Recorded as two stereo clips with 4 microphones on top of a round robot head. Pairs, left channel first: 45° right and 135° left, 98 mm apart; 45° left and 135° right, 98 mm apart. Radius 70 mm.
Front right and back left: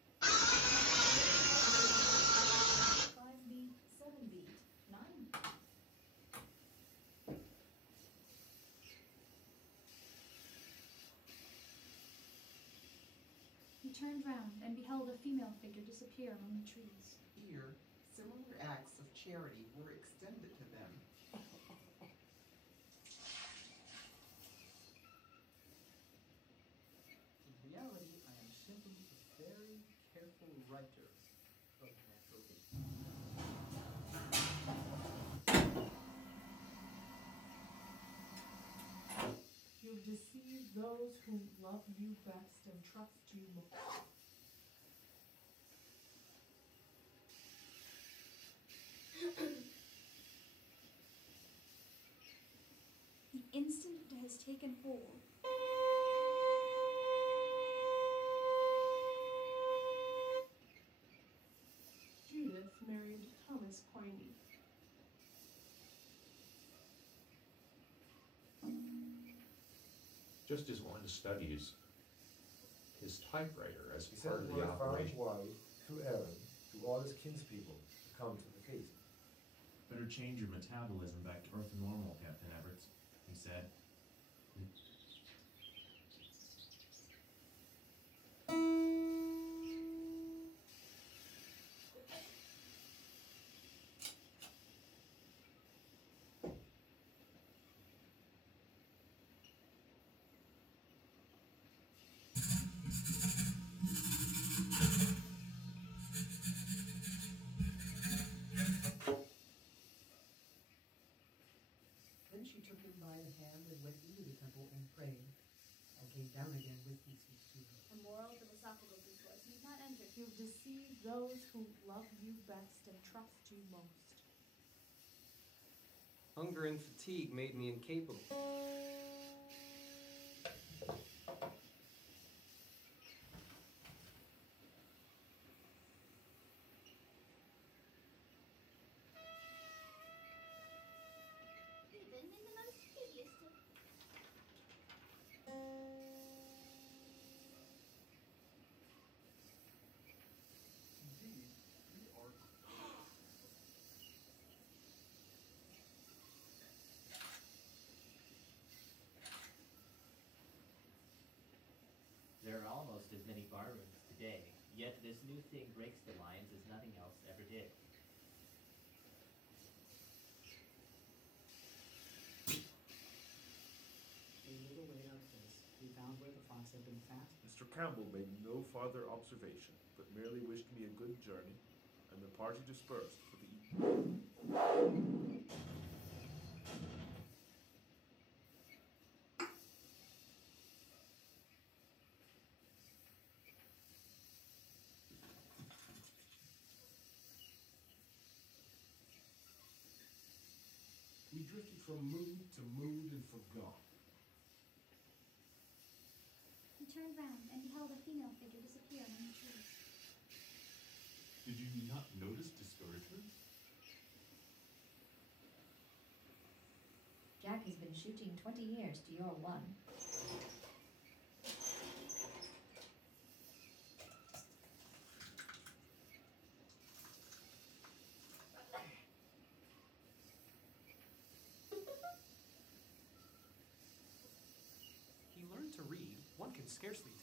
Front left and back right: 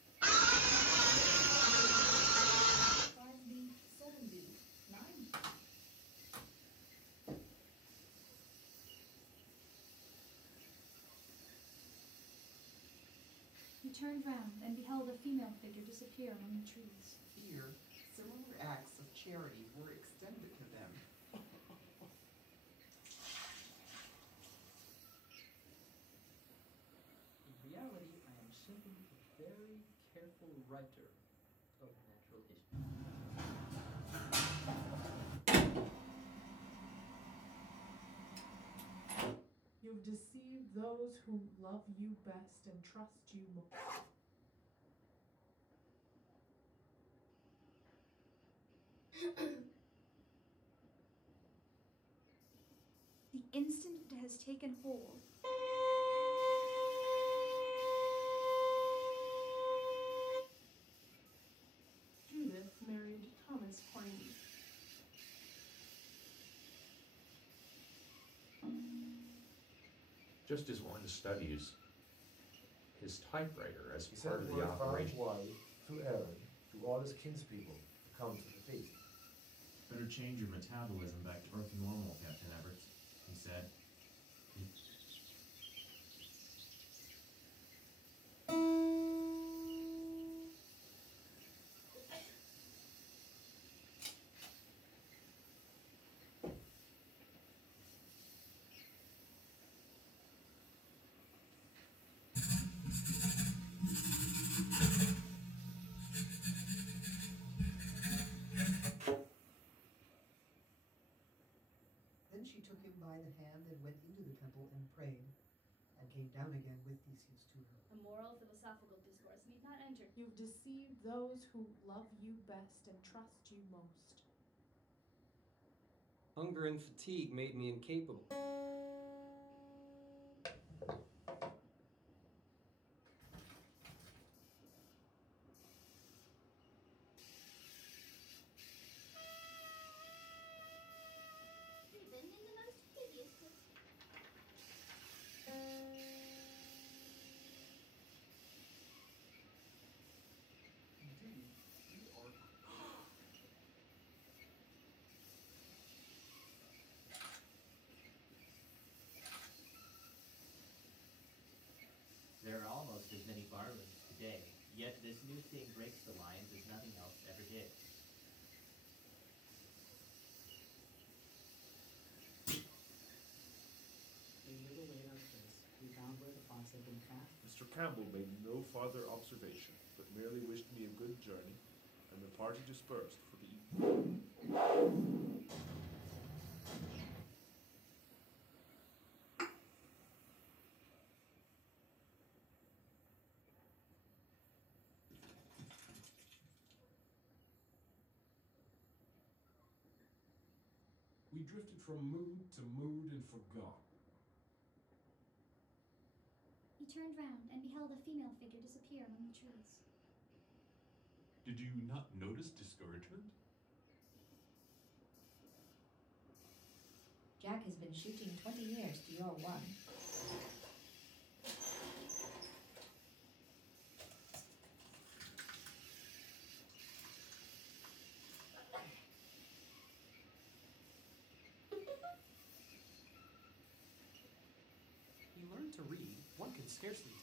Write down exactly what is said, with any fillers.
He turned round and beheld a female figure disappear among the trees. Here, similar acts of charity were extended to them. In reality, I am simply a very careful writer of natural history. You deceive those who love you best and trust you most. The instant it has taken hold, Judith married Thomas Quiney. Just as one studies his typewriter as he part of the operation. Wise through Aaron to all his kinspeople to come to the feast. Better change your metabolism back to Earth normal, Captain Everts, he said. He Then she took him by the hand and went into the temple and prayed, and came down again with Theseus to her. The moral philosophical discourse need not enter. You deceive those who love you best and trust you most. Hunger and fatigue made me incapable. There are almost as many barrooms today, yet this new thing breaks the lines as nothing else ever did. A little way out of this, we found where the fox had been cast. Mister Campbell made no farther observation, but merely wished me a good journey, and the party dispersed for the evening. We drifted from mood to mood and forgot. He turned round and beheld a female figure disappear among the trees. Did you not notice Discourager? Jack has been shooting twenty years to your one. He learned to read, one can scarcely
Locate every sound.
0.2 s a scream: 65° right, 0.7 m; by 3.0 s 145° left, 1.2 m
3.1 s a woman speaking: 170° left, 1.3 m
5.3 s a cupboard door: 110° right, 0.8 m
7.3 s knocking: 165° left, 1.1 m
13.8 s a woman speaking: 115° right, 1.1 m
17.4 s a woman speaking: 175° right, 1.2 m
21.3 s a cough: 30° left, 0.5 m
22.9 s a splash: 160° right, 1.1 m
27.4 s a man speaking: 85° left, 1.1 m
32.7 s running footsteps: 90° left, 1.2 m; by 35.4 s 170° left, 1.6 m
35.5 s a door slam: 155° right, 0.6 m
39.8 s a woman speaking: straight behind, 1.7 m
43.7 s a zipper: 20° right, 0.5 m
49.1 s throat clearing: 170° left, 1.6 m
53.3 s a woman speaking: 35° right, 0.5 m
55.4 s a violin: 160° left, 1.2 m
62.3 s a woman speaking: 115° left, 1.1 m
68.6 s a ringtone: 170° left, 1.5 m
70.5 s a man speaking: 10° right, 0.5 m
74.1 s a man speaking: 95° right, 0.8 m
79.9 s a man speaking: 170° left, 1.8 m
84.8 s a bird: 160° right, 0.8 m
88.5 s a guitar: 175° left, 1.6 m
91.9 s a sneeze: 170° left, 1.3 m
94.0 s a camera shutter: 125° left, 1.0 m
96.4 s knocking: straight behind, 1.0 m
102.3 s writing: 105° left, 0.9 m
109.0 s a thud: 160° right, 0.7 m
112.3 s a man speaking: 170° left, 1.4 m
117.9 s a woman speaking: 150° right, 0.9 m
120.2 s a woman speaking: 85° left, 0.6 m
126.4 s a man speaking: 130° right, 0.6 m
128.3 s a guitar: 10° right, 0.7 m
130.4 s a toilet flushing: 10° right, 0.7 m
133.1 s crumpling: straight behind, 1.5 m
139.1 s a trumpet: 175° right, 1.2 m
141.9 s a woman speaking: 80° left, 0.6 m
143.8 s a rattle: 165° left, 0.9 m
145.5 s a guitar: 175° left, 1.6 m
151.0 s a man speaking: 165° left, 1.3 m
152.6 s a gasp: 155° left, 0.5 m
157.1 s a camera shutter: 170° left, 1.5 m
162.4 s a man speaking: 160° left, 1.4 m
172.5 s a clunk: 90° left, 1.0 m
174.4 s a man speaking: 95° left, 0.8 m
177.4 s a man speaking: 160° right, 0.5 m
183.7 s a whoosh: 170° right, 1.2 m
185.5 s an explosion: 165° left, 1.4 m
189.4 s a thud: 130° left, 0.9 m
195.1 s crumpling: 160° right, 0.9 m
201.3 s a man speaking: 165° left, 1.4 m
206.8 s a woman speaking: 145° right, 1.4 m
211.4 s a man speaking: 150° left, 1.0 m
217.4 s a woman speaking: 165° right, 1.1 m
219.9 s dishes clattering: 155° left, 0.7 m
224.0 s tearing paper: 175° right, 1.3 m
228.5 s a sneeze: 170° right, 1.4 m
231.7 s laughter: 165° right, 1.4 m
235.3 s a man speaking: 125° right, 0.6 m